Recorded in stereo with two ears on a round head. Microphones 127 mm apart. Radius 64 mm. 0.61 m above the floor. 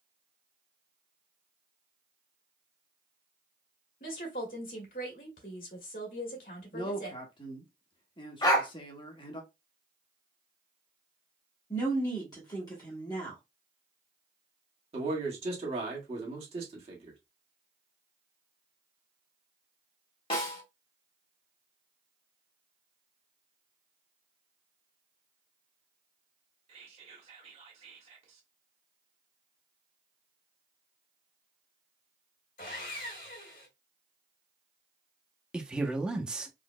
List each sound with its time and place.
4.0 s a woman speaking: 70° left (ahead or behind), 1.8 m
6.7 s a man speaking: 35° left (ahead or behind), 0.8 m
8.4 s a dog barking: 30° left (ahead or behind), 1.0 m
11.7 s a woman speaking: 25° left (ahead or behind), 1.1 m
14.9 s a man speaking: 40° right (ahead or behind), 1.5 m
20.3 s a snare drum: 40° left (ahead or behind), 1.5 m
26.7 s whispering: 45° right (ahead or behind), 1.5 m
32.6 s sawing: 65° left (ahead or behind), 1.8 m
35.5 s a man speaking: 5° right (ahead or behind), 0.5 m